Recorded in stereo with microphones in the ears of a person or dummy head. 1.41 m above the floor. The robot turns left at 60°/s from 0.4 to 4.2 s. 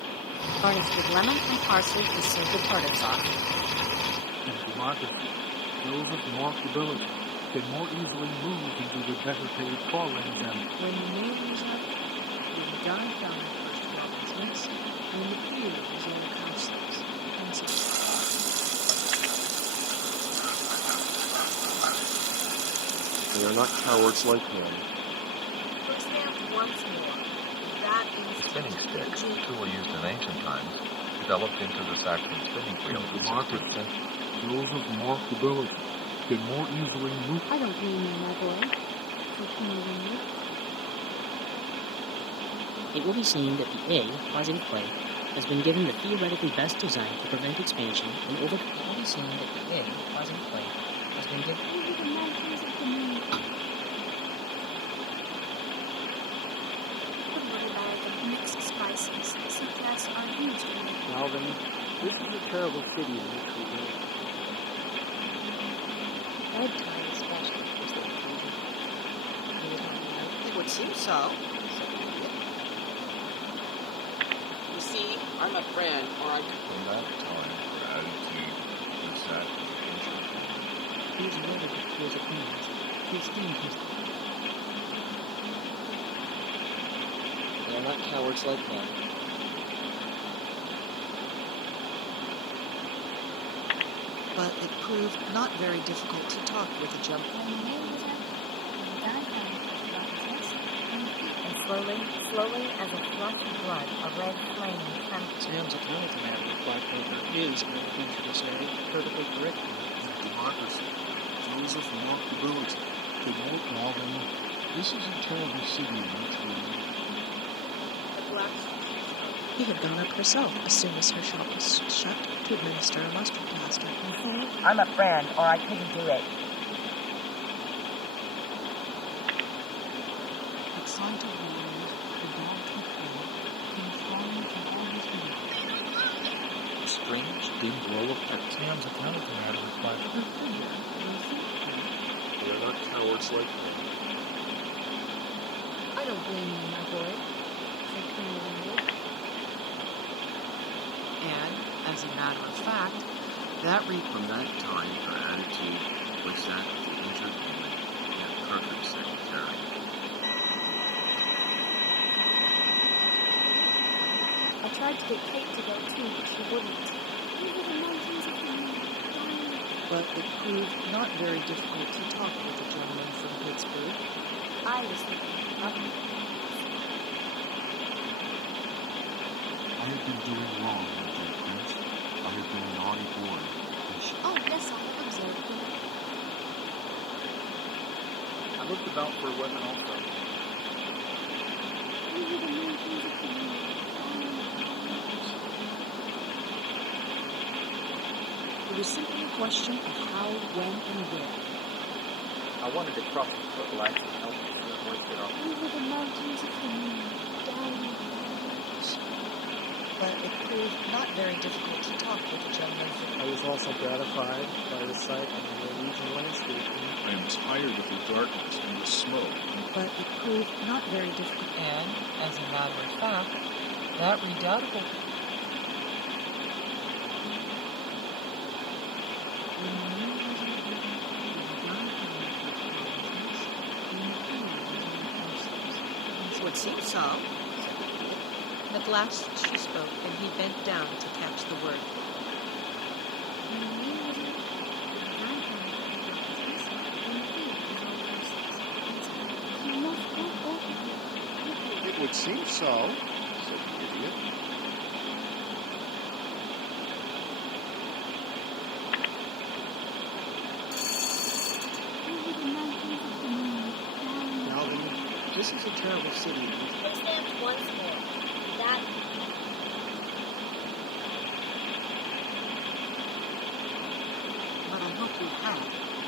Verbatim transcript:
Garnish with lemon and parsley and serve with tartar sauce. In democracy, those with marked ability can more easily move into the better paid callings and... When the neighbors are being done down the first provinces, when the peers and the councils, and so on. They are not cowards like him. For example, once more, that is... Spinning sticks, a tool used in ancient times, developed into the Saxon spinning wheel. In democracy, those with marked ability can more easily move... I don't mean that, my boy. It will be seen that the A, causing play, has been given the theoretically best design to prevent expansion, and over... It will be seen that the A, causing play, has been given... Mixed spices, such as are used in... Alvin, this is a terrible city in which we live. Bedtime especially is the It would seem so. You see, I'm a friend, or I... From that time, her attitude was that of interest. He is ready to his opinions. He esteemed his... They are not cowards like that. But it proved not very difficult to talk with a jump. And slowly, slowly, as a flush of blood, a red flame trembled. Sam's account of the matter with Black Panther is, in anything judiciary, perfectly correct. In democracy, those of marked ability, the more Alvin, this is a terrible city in which we live. He had gone up herself as soon as her shop was shut to administer a mustard plaster. You see, I'm a friend, or I couldn't do it. At sight of the world, the dog took hold, came flying to all his hands. A strange, dim glow of Sam's account of the matter replied, her figure, they are not cowards like me. I don't blame you, my boy. And, as a matter of fact, that reap from that time her attitude was that of the entertainment and perfect secretary. I tried to get Kate to go too, but she wouldn't. But it proved not very difficult to talk with a gentleman from Pittsburgh. I was thinking of him. I have been doing wrong, my dear Prince. I have been a naughty boy. She... Oh, yes, I have observed him. I looked about for a weapon also. It was simply a question of how, when, and where. I wanted to cross the footlights and help you to hoist it off. Over the mountains of the moon, down the mountains. But it proved not very difficult to talk with the gentleman. I was also gratified by the sight of the Norwegian landscape. I am tired of the darkness and the smoke. But it proved not very difficult. And, as a matter of fact, that redoubtable... It would seem so. At last she spoke, and he bent down to catch the word. It would seem so, said the idiot. Alvin, this is a terrible city. It stands once more. That... But I hope you have.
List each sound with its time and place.
0.6 s a woman speaking: 145° left; by 3.4 s 20° right
4.5 s a man speaking: 5° right (ahead or behind)
10.8 s a woman speaking: 65° right (ahead or behind)
17.7 s frying: 70° right (ahead or behind)
23.3 s a man speaking: 65° right (ahead or behind)
25.9 s a woman speaking: 85° left
28.4 s a man speaking: 5° right (ahead or behind)
32.9 s a man speaking: 10° right (ahead or behind)
37.5 s a woman speaking: 50° left (ahead or behind)
42.9 s a man speaking: 40° right (ahead or behind)
48.8 s a man speaking: 50° left (ahead or behind)
51.7 s a woman speaking: 55° left (ahead or behind)
53.3 s knocking: 65° right (ahead or behind)
57.4 s a woman speaking: 65° right (ahead or behind)
61.1 s a man speaking: 15° left (ahead or behind)
66.5 s a woman speaking: 55° left (ahead or behind)
70.4 s a man speaking: 65° left (ahead or behind)
74.7 s a woman speaking: 35° left (ahead or behind)
76.7 s a man speaking: 55° right (ahead or behind)
81.2 s a man speaking: 65° right (ahead or behind)
87.7 s a man speaking: 35° right (ahead or behind)
94.4 s a woman speaking: 85° right
97.3 s a woman speaking: 45° right (ahead or behind)
101.4 s a woman speaking: 15° left (ahead or behind)
105.4 s a man speaking: 55° right (ahead or behind)
110.0 s a man speaking: 90° right
113.7 s a man speaking: 35° right (ahead or behind)
118.2 s a woman speaking: 45° left (ahead or behind)
119.6 s a woman speaking: 70° left (ahead or behind)
124.0 s a woman speaking: 15° left (ahead or behind)
130.8 s a woman speaking: 80° left
135.5 s crying: 45° right (ahead or behind)
136.8 s a man speaking: 35° left (ahead or behind)
138.5 s a man speaking: 50° right (ahead or behind)
140.1 s a woman speaking: 80° right
142.4 s a man speaking: 85° right
146.0 s a woman speaking: centre (ahead or behind)
151.2 s a woman speaking: 65° right (ahead or behind)
154.1 s a man speaking: 90° right
160.2 s a violin: 15° left (ahead or behind)
164.6 s a woman speaking: 40° left (ahead or behind)
167.4 s a woman speaking: 55° left (ahead or behind)
169.9 s a woman speaking: 40° right (ahead or behind)
174.7 s a woman speaking: 15° right (ahead or behind)
179.8 s a man speaking: 35° right (ahead or behind)
184.2 s a woman speaking: 55° right (ahead or behind)
188.6 s a man speaking: 10° right (ahead or behind)
192.1 s a woman speaking: 35° right (ahead or behind)
198.7 s a woman speaking: 30° right (ahead or behind)
202.6 s a man speaking: 15° right (ahead or behind)
205.4 s a woman speaking: 25° right (ahead or behind)
210.0 s a woman speaking: 60° left (ahead or behind)
213.2 s a man speaking: 20° left (ahead or behind)
217.0 s a man speaking: 70° left (ahead or behind)
219.7 s a woman speaking: 50° left (ahead or behind)
221.6 s a woman speaking: 30° right (ahead or behind)
229.6 s a woman speaking: 80° right
236.3 s a man speaking: 75° right (ahead or behind)
238.7 s a woman speaking: 80° left
243.5 s a woman speaking: 50° left (ahead or behind)
249.5 s a woman speaking: 25° left (ahead or behind)
251.8 s a man speaking: 35° right (ahead or behind)
260.7 s a bell: 85° left
262.1 s a woman speaking: 10° right (ahead or behind)
264.4 s a man speaking: 75° right (ahead or behind)
266.8 s a woman speaking: 35° left (ahead or behind)
274.6 s a woman speaking: 80° left